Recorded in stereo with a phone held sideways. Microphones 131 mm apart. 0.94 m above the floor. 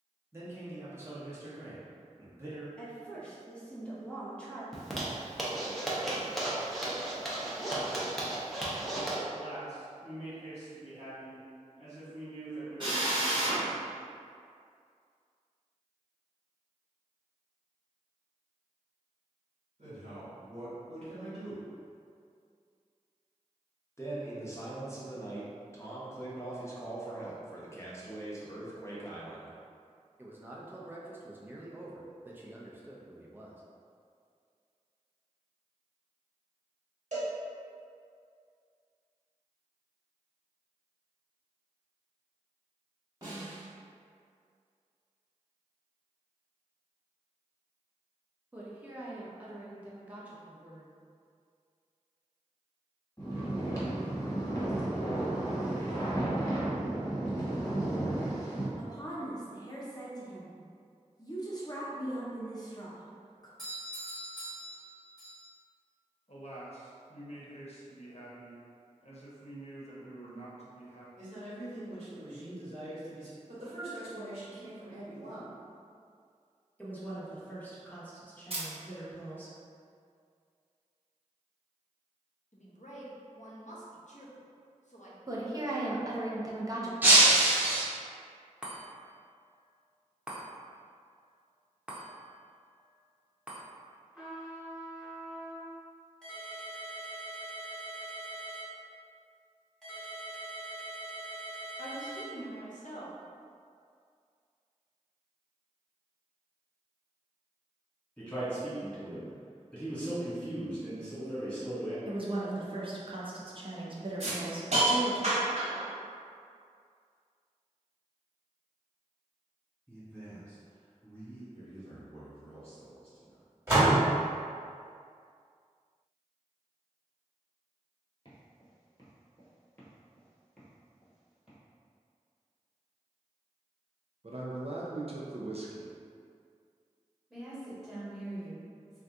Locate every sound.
0.3 s a man speaking: 20° right (ahead or behind), 0.8 m
2.8 s a woman speaking: 10° left (ahead or behind), 0.6 m
4.7 s a zipper: centre (ahead or behind), 0.6 m
9.3 s a man speaking: 55° right (ahead or behind), 1.7 m
12.8 s a drill: 40° right (ahead or behind), 1.2 m
19.8 s a man speaking: 60° right (ahead or behind), 1.5 m
24.0 s a man speaking: 20° left (ahead or behind), 0.7 m
30.2 s a man speaking: 15° right (ahead or behind), 0.5 m
37.1 s a cowbell: 65° right (ahead or behind), 1.0 m
43.2 s a snare drum: 25° right (ahead or behind), 1.3 m
48.5 s a woman speaking: 10° right (ahead or behind), 0.7 m
53.2 s snoring: 25° left (ahead or behind), 1.1 m
58.8 s a woman speaking: 30° left (ahead or behind), 0.6 m
63.6 s a doorbell: 30° right (ahead or behind), 1.5 m
66.3 s a man speaking: 55° left (ahead or behind), 0.8 m
71.2 s a man speaking: 60° right (ahead or behind), 1.3 m
73.5 s a woman speaking: 50° right (ahead or behind), 1.5 m
76.8 s a woman speaking: 15° left (ahead or behind), 0.8 m
78.5 s a camera shutter: 50° right (ahead or behind), 0.8 m
82.5 s a woman speaking: 65° left (ahead or behind), 0.6 m
85.3 s a woman speaking: 25° right (ahead or behind), 0.6 m
87.0 s breaking glass: 15° right (ahead or behind), 0.7 m
88.6 s a chime: 5° right (ahead or behind), 0.5 m
94.1 s a trumpet: centre (ahead or behind), 1.4 m
96.2 s a ringtone: 5° left (ahead or behind), 1.0 m
101.8 s a woman speaking: 75° left (ahead or behind), 0.7 m
108.2 s a man speaking: 10° left (ahead or behind), 1.5 m
112.1 s a woman speaking: 45° right (ahead or behind), 0.6 m
114.2 s a hiss: 60° right (ahead or behind), 1.3 m
119.9 s a man speaking: 10° left (ahead or behind), 1.5 m
121.5 s a man speaking: 50° left (ahead or behind), 1.3 m
123.7 s a door slam: 20° right (ahead or behind), 1.2 m
128.2 s footsteps: 40° left (ahead or behind), 1.1 m; by 131.6 s 5° right (ahead or behind), 1.6 m
134.2 s a man speaking: 50° right (ahead or behind), 0.5 m
137.3 s a woman speaking: centre (ahead or behind), 1.3 m